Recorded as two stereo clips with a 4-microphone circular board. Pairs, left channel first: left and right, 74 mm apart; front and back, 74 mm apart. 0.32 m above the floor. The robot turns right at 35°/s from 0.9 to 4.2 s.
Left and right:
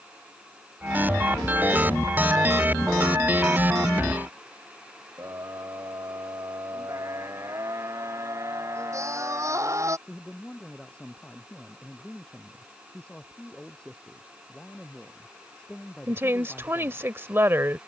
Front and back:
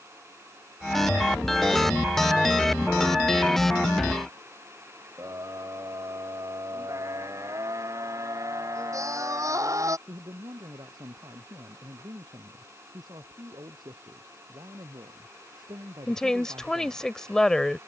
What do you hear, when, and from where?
5.2 s a scream: 135° right
10.1 s a man speaking: 165° left
16.1 s a woman speaking: 75° right